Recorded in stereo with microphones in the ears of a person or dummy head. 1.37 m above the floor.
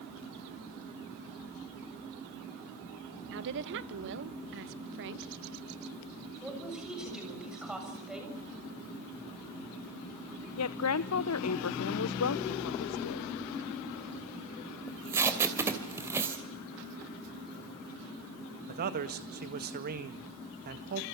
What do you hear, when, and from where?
3.3 s a woman speaking: 60° right (ahead or behind), 1.3 m
6.4 s a woman speaking: 5° right (ahead or behind), 7 m
10.6 s a woman speaking: 75° left (ahead or behind), 0.8 m
14.9 s tape being pulled: 15° right (ahead or behind), 3 m
18.7 s a man speaking: 50° right (ahead or behind), 1.8 m